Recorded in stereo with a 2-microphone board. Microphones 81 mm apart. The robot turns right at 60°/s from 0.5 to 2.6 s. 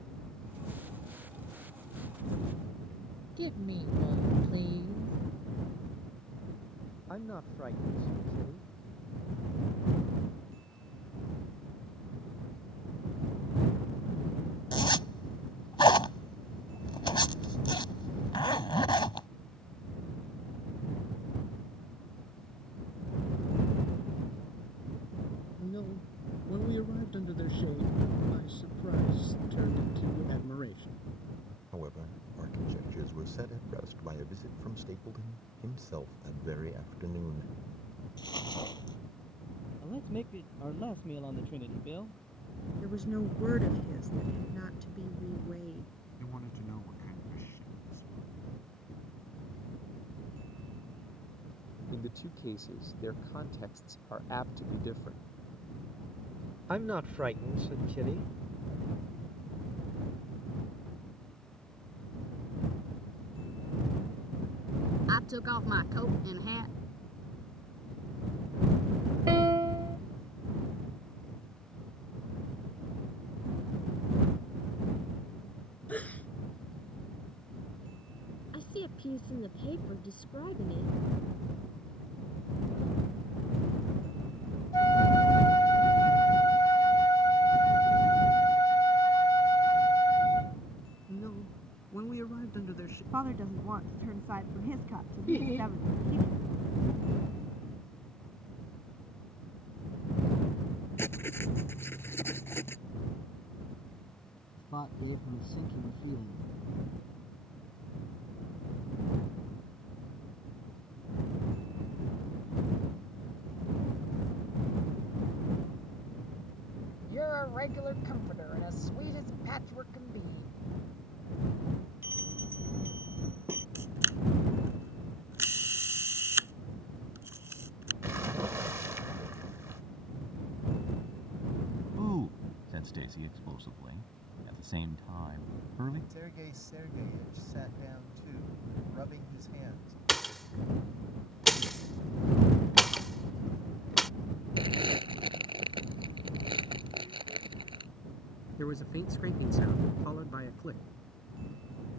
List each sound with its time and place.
3.4 s a woman speaking: 65° right (ahead or behind)
7.1 s a man speaking: 15° left (ahead or behind)
14.7 s a zipper: 70° left (ahead or behind)
25.6 s a man speaking: 70° left (ahead or behind)
31.7 s a man speaking: 40° right (ahead or behind)
38.2 s crumpling: 55° left (ahead or behind)
39.8 s a man speaking: 20° left (ahead or behind)
42.8 s a woman speaking: centre (ahead or behind)
46.2 s a man speaking: 30° left (ahead or behind)
51.9 s a man speaking: 40° left (ahead or behind)
56.7 s a man speaking: 15° right (ahead or behind)
65.1 s a woman speaking: 45° right (ahead or behind)
69.3 s a piano: 50° right (ahead or behind)
75.9 s a sneeze: 15° left (ahead or behind)
78.5 s a woman speaking: 75° left (ahead or behind)
84.7 s a flute: 40° left (ahead or behind)
91.1 s a man speaking: 35° left (ahead or behind)
93.1 s a woman speaking: 25° right (ahead or behind)
95.3 s laughter: 25° left (ahead or behind)
101.0 s writing: 30° left (ahead or behind)
104.6 s a man speaking: 70° left (ahead or behind)
117.1 s a woman speaking: 50° left (ahead or behind)
122.0 s a bell: 25° right (ahead or behind)
123.8 s a camera shutter: 30° right (ahead or behind)
128.0 s a splash: 30° right (ahead or behind)
132.0 s a man speaking: 70° right (ahead or behind)
136.1 s a man speaking: 45° right (ahead or behind)
140.1 s a pop: 5° left (ahead or behind)
144.6 s crumpling: 80° right
148.6 s a man speaking: 40° left (ahead or behind)